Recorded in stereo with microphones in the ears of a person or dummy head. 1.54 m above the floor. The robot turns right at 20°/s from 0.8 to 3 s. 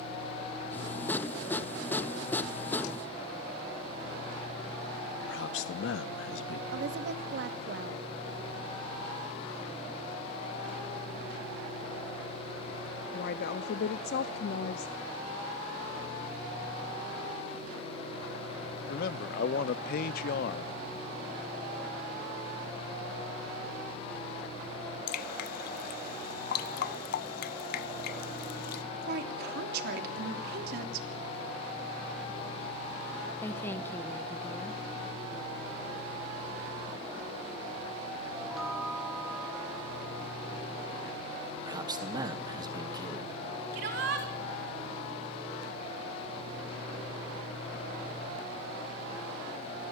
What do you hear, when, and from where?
5.3 s a man speaking: 80° left, 0.7 m
6.7 s a woman speaking: 65° right (ahead or behind), 0.8 m
13.1 s a woman speaking: 65° left (ahead or behind), 0.6 m
18.9 s a man speaking: 55° left (ahead or behind), 0.6 m
25.1 s dripping: 55° left (ahead or behind), 0.6 m
29.0 s a woman speaking: 60° right (ahead or behind), 3 m
33.4 s a woman speaking: 15° left (ahead or behind), 1.5 m
38.3 s a chime: 5° right (ahead or behind), 0.6 m
41.6 s a man speaking: 20° right (ahead or behind), 1.2 m
43.7 s a shout: 70° right (ahead or behind), 5.5 m